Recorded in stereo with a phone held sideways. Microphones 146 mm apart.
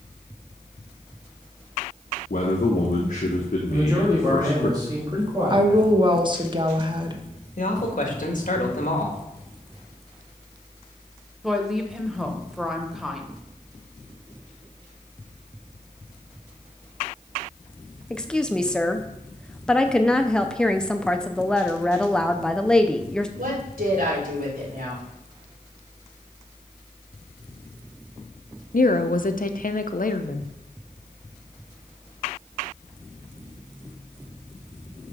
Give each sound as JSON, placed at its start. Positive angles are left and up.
{"t": 2.3, "sound": "a man speaking", "side_deg": 55, "distance_m": 1.0}
{"t": 3.7, "sound": "a man speaking", "side_deg": -25, "distance_m": 3.0}
{"t": 5.5, "sound": "a woman speaking", "side_deg": -30, "distance_m": 1.0}
{"t": 7.6, "sound": "a man speaking", "side_deg": 55, "distance_m": 1.7}
{"t": 11.4, "sound": "a woman speaking", "side_deg": 0, "distance_m": 1.1}
{"t": 18.1, "sound": "a woman speaking", "side_deg": 5, "distance_m": 0.5}
{"t": 23.4, "sound": "a woman speaking", "side_deg": -65, "distance_m": 3.5}
{"t": 28.7, "sound": "a woman speaking", "side_deg": 65, "distance_m": 0.7}